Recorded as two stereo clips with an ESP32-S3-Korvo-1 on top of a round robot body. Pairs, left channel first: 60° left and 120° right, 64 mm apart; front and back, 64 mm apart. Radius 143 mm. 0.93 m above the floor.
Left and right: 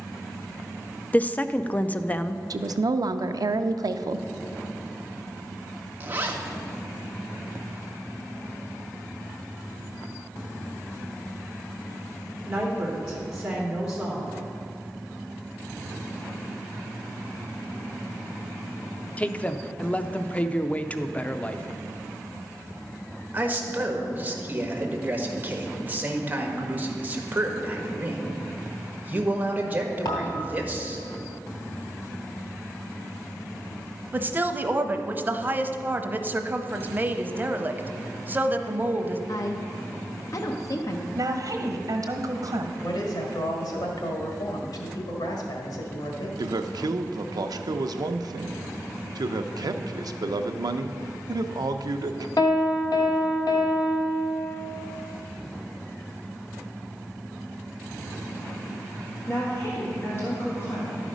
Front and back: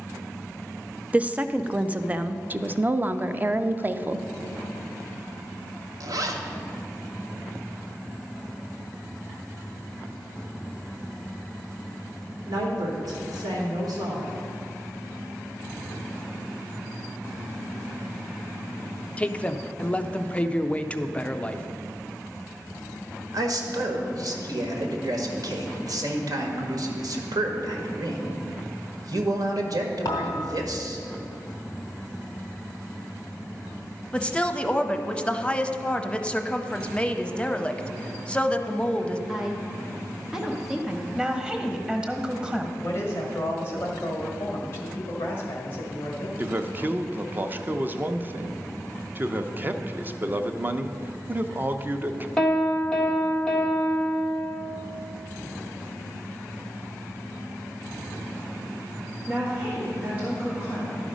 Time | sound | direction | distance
1.1 | a woman speaking | 120° left | 0.5 m
2.5 | a woman speaking | 120° right | 0.5 m
6.0 | a zipper | 175° right | 1.1 m
12.4 | a woman speaking | 160° left | 2 m
19.2 | a man speaking | 35° left | 0.6 m
23.3 | a man speaking | straight behind | 1.6 m
30.1 | a thud | 40° left | 0.6 m
34.1 | a woman speaking | 70° right | 0.8 m
39.3 | a woman speaking | 95° left | 0.7 m
41.1 | a woman speaking | 105° right | 1.2 m
42.8 | a man speaking | 55° left | 1.7 m
46.4 | a man speaking | 120° right | 0.6 m
52.4 | a piano | 80° left | 1.3 m
59.3 | a woman speaking | 115° left | 1.8 m